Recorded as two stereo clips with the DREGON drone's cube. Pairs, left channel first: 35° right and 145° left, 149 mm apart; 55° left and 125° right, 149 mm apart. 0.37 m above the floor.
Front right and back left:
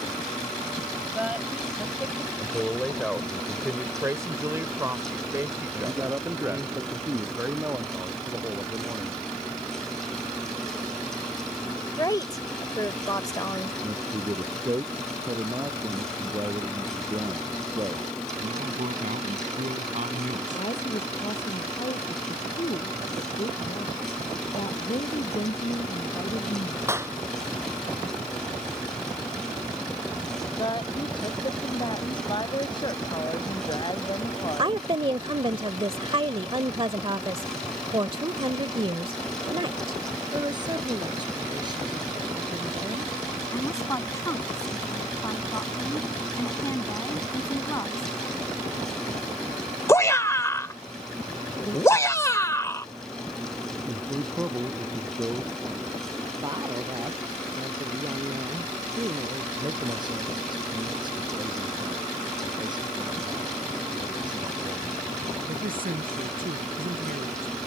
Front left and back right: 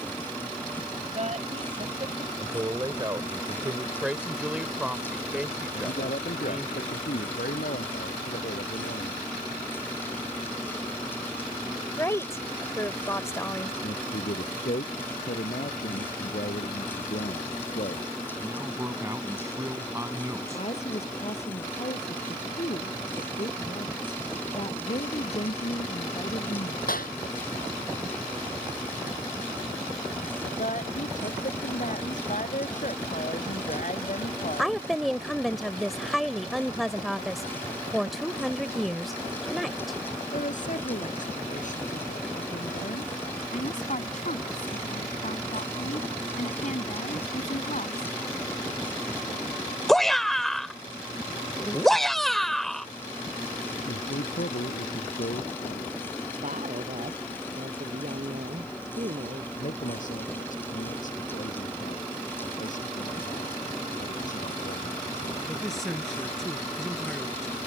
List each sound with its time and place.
1.1 s a woman speaking: 135° right
2.4 s a man speaking: 120° right
4.0 s a woman speaking: 165° left
5.8 s a man speaking: 70° left
12.0 s a woman speaking: 5° left
13.8 s a man speaking: 80° left
18.4 s a man speaking: 170° left
20.5 s a woman speaking: 10° left
26.9 s a clap: 75° left
30.5 s a woman speaking: 25° left
34.6 s a woman speaking: 145° left
40.3 s a woman speaking: 85° left
43.5 s a woman speaking: 30° left
49.9 s a shout: 25° right
53.9 s a man speaking: 70° left
56.4 s a woman speaking: 155° right
59.5 s a man speaking: 85° left
65.5 s a man speaking: 145° left